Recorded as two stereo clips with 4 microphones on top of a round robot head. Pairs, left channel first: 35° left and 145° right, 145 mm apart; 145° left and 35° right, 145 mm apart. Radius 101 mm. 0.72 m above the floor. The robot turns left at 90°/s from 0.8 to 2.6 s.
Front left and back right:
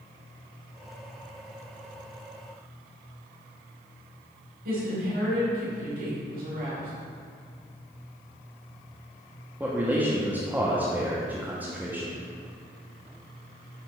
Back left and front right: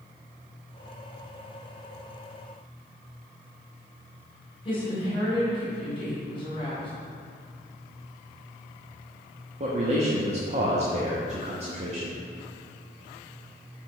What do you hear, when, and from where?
4.7 s a woman speaking: 165° right, 3 m
9.6 s a man speaking: 65° right, 1.2 m